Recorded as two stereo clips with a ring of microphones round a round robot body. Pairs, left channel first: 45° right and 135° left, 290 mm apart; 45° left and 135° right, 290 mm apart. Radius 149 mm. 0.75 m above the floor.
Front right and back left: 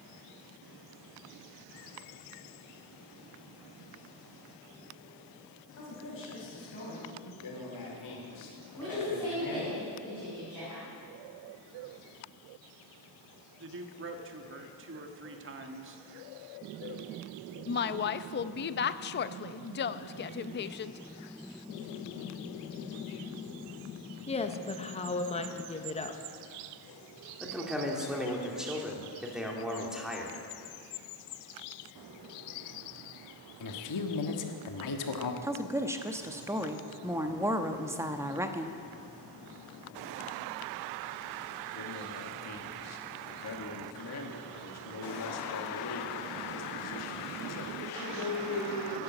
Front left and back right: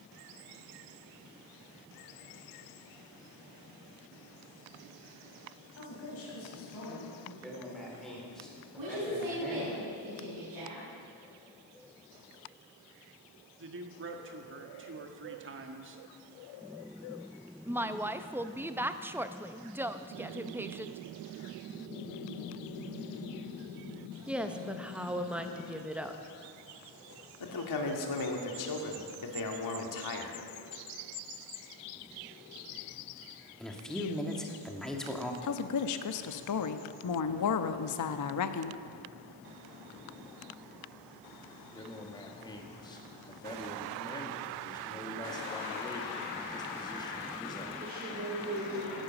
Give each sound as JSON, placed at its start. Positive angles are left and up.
{"t": 5.7, "sound": "a woman speaking", "azimuth_deg": 0, "distance_m": 4.5}
{"t": 7.4, "sound": "a man speaking", "azimuth_deg": -45, "distance_m": 3.0}
{"t": 8.8, "sound": "a woman speaking", "azimuth_deg": -130, "distance_m": 5.5}
{"t": 13.6, "sound": "a man speaking", "azimuth_deg": 180, "distance_m": 1.4}
{"t": 17.6, "sound": "a woman speaking", "azimuth_deg": -60, "distance_m": 0.5}
{"t": 24.3, "sound": "a woman speaking", "azimuth_deg": -55, "distance_m": 0.9}
{"t": 27.4, "sound": "a man speaking", "azimuth_deg": 45, "distance_m": 2.0}
{"t": 33.6, "sound": "a man speaking", "azimuth_deg": -45, "distance_m": 1.5}
{"t": 35.4, "sound": "a woman speaking", "azimuth_deg": 55, "distance_m": 0.9}
{"t": 41.8, "sound": "a man speaking", "azimuth_deg": -30, "distance_m": 1.7}
{"t": 47.8, "sound": "a woman speaking", "azimuth_deg": -75, "distance_m": 2.0}